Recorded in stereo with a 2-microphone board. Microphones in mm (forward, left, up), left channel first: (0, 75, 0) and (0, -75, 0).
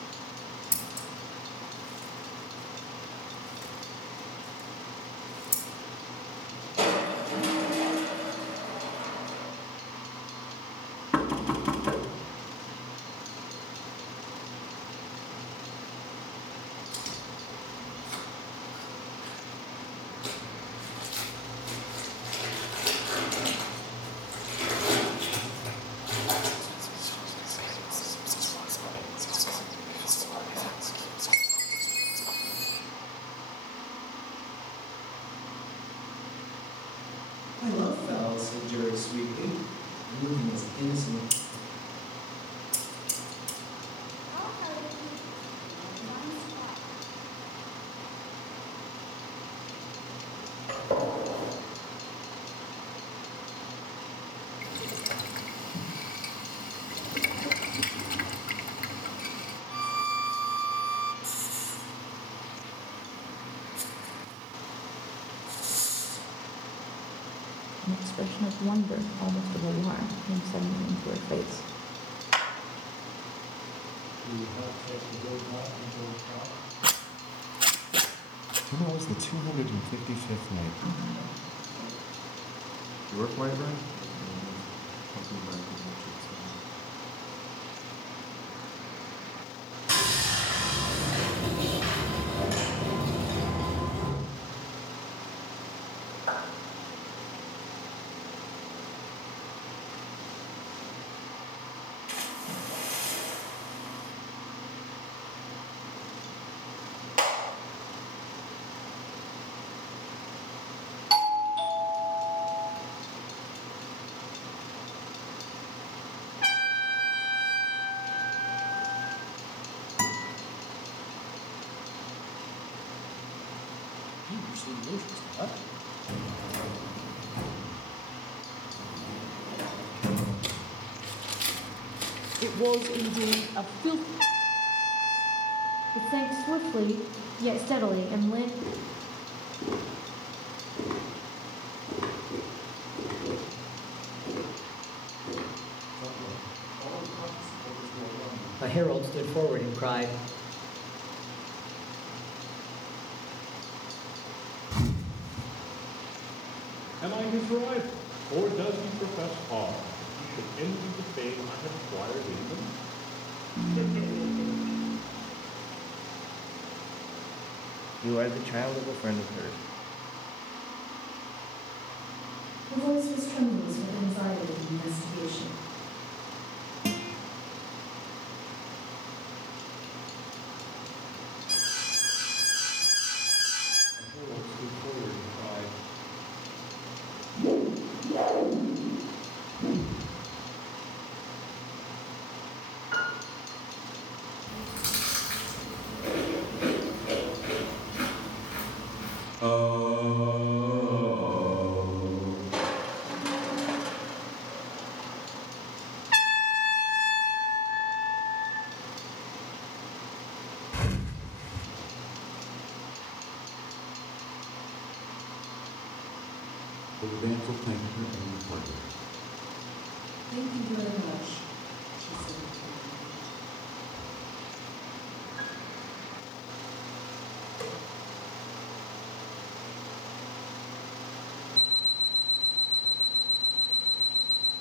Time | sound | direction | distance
0.7 | scissors | 15° left (ahead or behind) | 1.7 m
6.8 | crushing | 45° right (ahead or behind) | 2.5 m
11.1 | knocking | 10° right (ahead or behind) | 1.3 m
16.9 | chewing | 80° right | 3 m
20.2 | crumpling | 10° right (ahead or behind) | 5 m
26.6 | whispering | 25° left (ahead or behind) | 0.8 m
31.3 | a chime | 20° left (ahead or behind) | 0.7 m
37.6 | a man speaking | 60° right (ahead or behind) | 4.5 m
41.3 | scissors | 50° right (ahead or behind) | 1.9 m
44.3 | a woman speaking | 60° right (ahead or behind) | 2.5 m
50.7 | a gunshot | 65° right (ahead or behind) | 3 m
54.6 | boiling | 65° left (ahead or behind) | 0.5 m
59.7 | a violin | 10° left (ahead or behind) | 0.6 m
61.2 | a hiss | 45° right (ahead or behind) | 1.0 m
67.8 | a woman speaking | 25° left (ahead or behind) | 0.6 m
72.3 | a clap | 75° right (ahead or behind) | 2 m
74.2 | a man speaking | 65° right (ahead or behind) | 2.5 m
76.8 | a zipper | 35° right (ahead or behind) | 0.5 m
78.7 | a man speaking | 50° left (ahead or behind) | 0.5 m
80.8 | a running tap | 80° right | 1.1 m
83.1 | a man speaking | 5° left (ahead or behind) | 1.2 m
89.9 | sawing | 15° right (ahead or behind) | 4.5 m
96.3 | a clap | 65° right (ahead or behind) | 2.5 m
102.1 | a splash | 80° right | 2 m
107.2 | a clap | 65° right (ahead or behind) | 1.3 m
111.1 | a doorbell | 35° right (ahead or behind) | 1.4 m
116.4 | a trumpet | 80° right | 3.5 m
120.0 | a guitar | 15° right (ahead or behind) | 1.5 m
124.2 | a man speaking | 20° left (ahead or behind) | 0.9 m
126.1 | a drawer | 65° right (ahead or behind) | 1.9 m
130.4 | crumpling | 65° right (ahead or behind) | 1.2 m
132.4 | a woman speaking | 30° right (ahead or behind) | 0.6 m
134.2 | a trumpet | 25° left (ahead or behind) | 2.0 m
135.9 | a woman speaking | 30° right (ahead or behind) | 0.8 m
138.6 | tapping | 20° right (ahead or behind) | 2.5 m
142.3 | tapping | 20° left (ahead or behind) | 3.5 m
146.0 | a man speaking | 50° right (ahead or behind) | 3.5 m
148.6 | a man speaking | 10° left (ahead or behind) | 1.1 m
154.7 | a thud | 25° right (ahead or behind) | 0.8 m
157.0 | a man speaking | 5° left (ahead or behind) | 1.1 m
163.6 | laughter | 50° right (ahead or behind) | 1.3 m
168.0 | a man speaking | 10° left (ahead or behind) | 0.7 m
172.7 | a woman speaking | 25° right (ahead or behind) | 4 m
176.8 | a guitar | 50° right (ahead or behind) | 0.6 m
181.5 | an alarm | 5° right (ahead or behind) | 4.5 m
184.0 | a man speaking | 20° right (ahead or behind) | 2 m
187.3 | a whoosh | 75° right (ahead or behind) | 2.5 m
192.9 | a piano | 75° right (ahead or behind) | 2.5 m
194.5 | chewing | 10° left (ahead or behind) | 4.5 m
199.4 | singing | 50° right (ahead or behind) | 1.1 m
202.5 | crushing | 5° right (ahead or behind) | 0.5 m
206.1 | a trumpet | 90° right | 2 m
210.7 | a thud | 15° left (ahead or behind) | 0.6 m
217.0 | a man speaking | 35° right (ahead or behind) | 1.7 m
220.3 | a woman speaking | 60° right (ahead or behind) | 4.5 m
222.1 | a whoosh | 45° right (ahead or behind) | 5.5 m
225.4 | a piano | 10° left (ahead or behind) | 4 m
227.6 | a snare drum | 15° left (ahead or behind) | 2.5 m
231.6 | an alarm clock | 65° right (ahead or behind) | 1.0 m